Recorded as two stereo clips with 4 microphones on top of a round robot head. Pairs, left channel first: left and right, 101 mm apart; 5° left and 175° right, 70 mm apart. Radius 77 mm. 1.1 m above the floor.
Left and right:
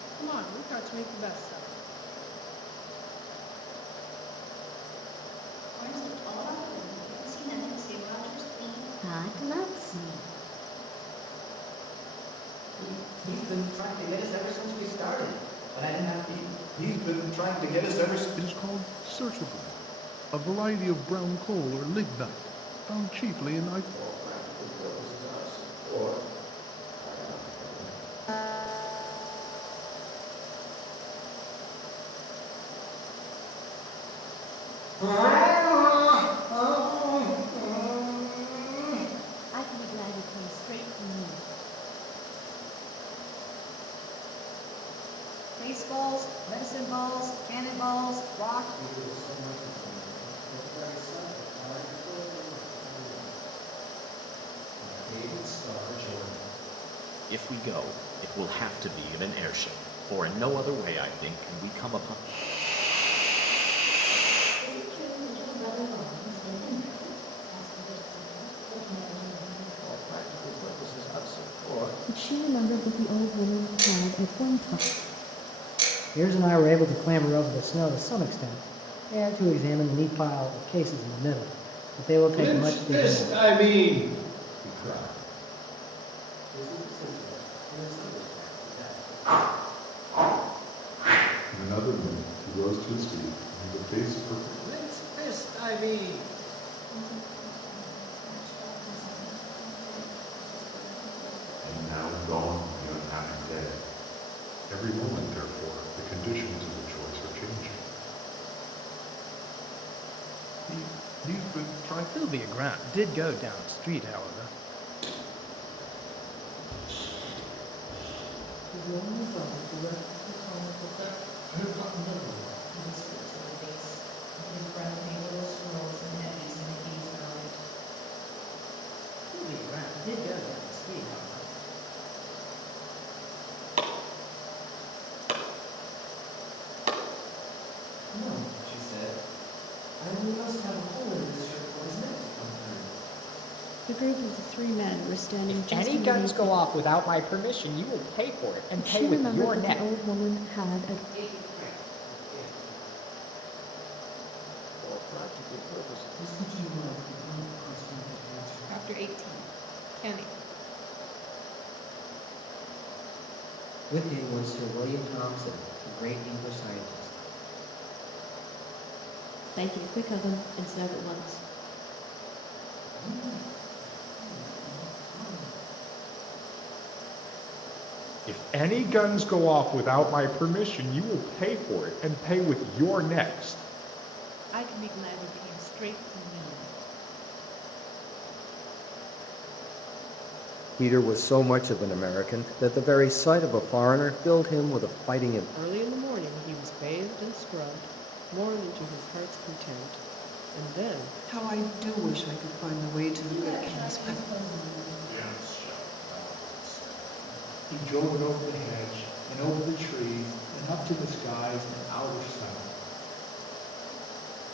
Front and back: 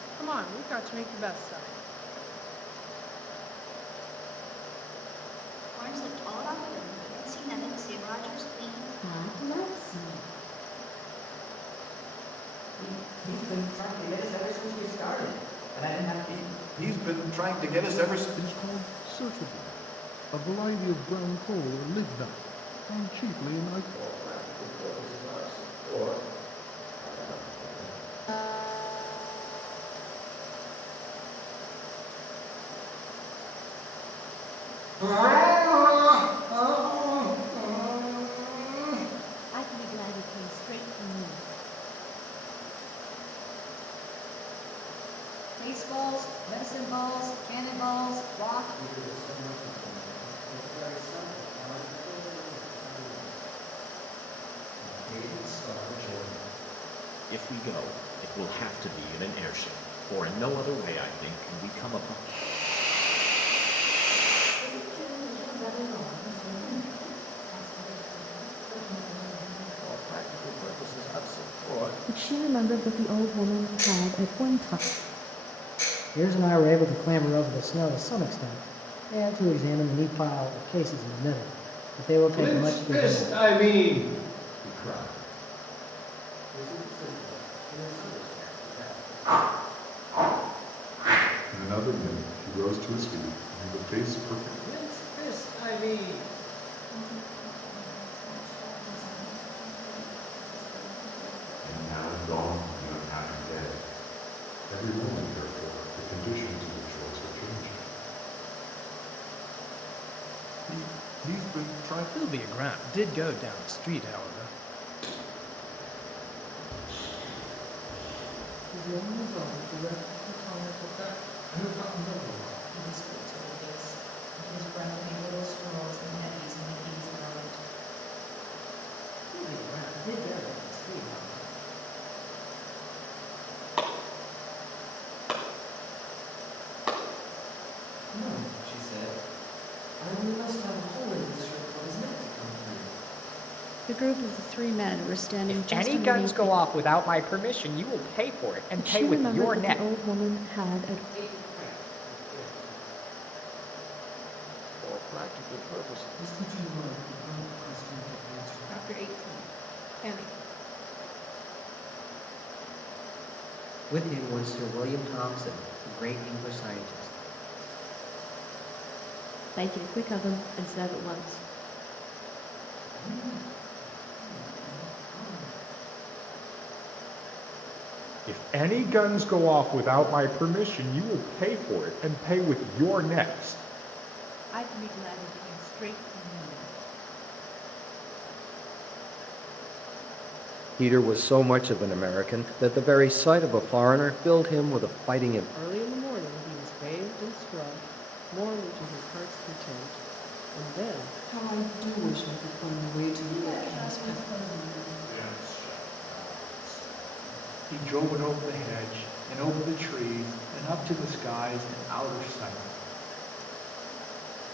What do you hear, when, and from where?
0.2 s a woman speaking: 110° left, 1.0 m
5.8 s a woman speaking: 95° left, 3 m
9.0 s a woman speaking: 10° right, 0.8 m
12.8 s a man speaking: 50° right, 7 m
16.3 s a man speaking: 130° left, 3.5 m
18.4 s a man speaking: straight ahead, 0.5 m
23.9 s a man speaking: 100° right, 3.5 m
28.3 s a guitar: 25° left, 0.8 m
35.0 s crying: 165° left, 7 m
39.5 s a woman speaking: 35° left, 0.9 m
45.6 s a woman speaking: 30° left, 2.5 m
48.8 s a man speaking: 135° right, 3.5 m
54.8 s a man speaking: 65° right, 6 m
57.3 s a man speaking: 40° right, 1.1 m
62.2 s a hiss: 125° right, 7 m
64.6 s a woman speaking: 100° right, 5.5 m
69.8 s a man speaking: 55° left, 1.5 m
72.1 s a woman speaking: 115° left, 0.7 m
73.8 s ticking: 55° right, 4 m
76.2 s a man speaking: 30° left, 0.9 m
82.4 s a man speaking: 75° right, 3.5 m
86.5 s a man speaking: 110° right, 5 m
89.2 s a whoosh: 130° right, 1.8 m
91.5 s a man speaking: 145° left, 3.5 m
94.6 s a man speaking: 40° right, 1.7 m
96.9 s a woman speaking: 45° right, 6.5 m
101.6 s a man speaking: 40° right, 5 m
104.7 s a man speaking: 15° right, 4 m
110.7 s a man speaking: 160° left, 1.1 m
112.2 s a man speaking: 50° right, 0.6 m
115.0 s writing: 70° right, 4.5 m
118.7 s a woman speaking: 140° left, 2.5 m
121.0 s a man speaking: 80° right, 7 m
122.7 s a woman speaking: 170° left, 6 m
129.3 s a man speaking: 5° right, 2.5 m
133.8 s chopping: 90° right, 1.8 m
138.1 s a man speaking: 150° right, 6 m
143.9 s a woman speaking: 90° left, 0.8 m
145.5 s a man speaking: 75° left, 0.9 m
148.8 s a woman speaking: 140° left, 0.6 m
151.1 s a man speaking: 85° right, 3 m
154.8 s a man speaking: 110° left, 1.1 m
156.2 s a man speaking: 155° left, 8 m
158.7 s a woman speaking: 70° right, 1.0 m
163.9 s a man speaking: 85° left, 1.4 m
169.6 s a woman speaking: 70° left, 0.9 m
172.8 s a man speaking: 40° right, 3 m
178.3 s a man speaking: 165° left, 0.7 m
184.5 s a woman speaking: 85° right, 1.0 m
190.8 s a man speaking: 130° left, 0.5 m
195.6 s a woman speaking: 90° right, 0.7 m
201.3 s a woman speaking: 5° right, 1.8 m
203.2 s a woman speaking: 80° right, 8 m
205.1 s a man speaking: 50° right, 8 m
207.7 s a man speaking: 125° left, 2 m